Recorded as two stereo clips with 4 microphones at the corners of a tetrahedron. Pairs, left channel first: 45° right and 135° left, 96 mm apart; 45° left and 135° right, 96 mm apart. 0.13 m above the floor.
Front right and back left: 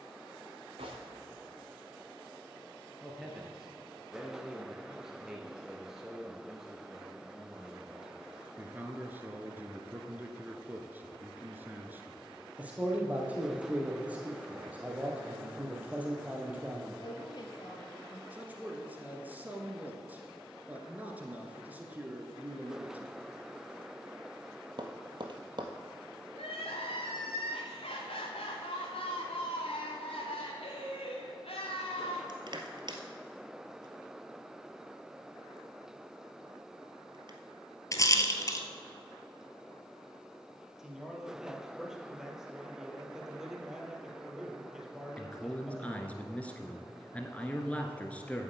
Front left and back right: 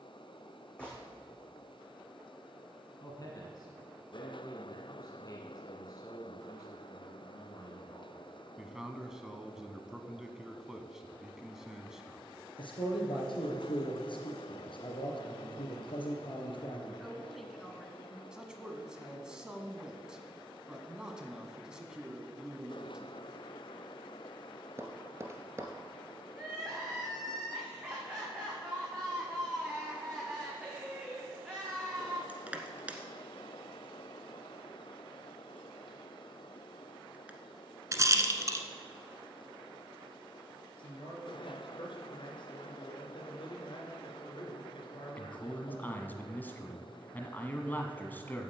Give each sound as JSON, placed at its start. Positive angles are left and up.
{"t": 0.8, "sound": "a gunshot", "azimuth_deg": 125, "distance_m": 3.0}
{"t": 3.0, "sound": "a man speaking", "azimuth_deg": 55, "distance_m": 1.5}
{"t": 8.6, "sound": "a man speaking", "azimuth_deg": 150, "distance_m": 1.1}
{"t": 12.6, "sound": "a man speaking", "azimuth_deg": 60, "distance_m": 3.0}
{"t": 17.0, "sound": "a woman speaking", "azimuth_deg": -45, "distance_m": 1.7}
{"t": 18.3, "sound": "a man speaking", "azimuth_deg": 160, "distance_m": 1.5}
{"t": 24.8, "sound": "tapping", "azimuth_deg": 165, "distance_m": 1.3}
{"t": 26.3, "sound": "crying", "azimuth_deg": -55, "distance_m": 3.5}
{"t": 32.3, "sound": "crushing", "azimuth_deg": 150, "distance_m": 1.4}
{"t": 37.9, "sound": "a rattle", "azimuth_deg": -90, "distance_m": 1.0}
{"t": 40.8, "sound": "a man speaking", "azimuth_deg": 50, "distance_m": 2.5}
{"t": 45.2, "sound": "a man speaking", "azimuth_deg": 10, "distance_m": 1.3}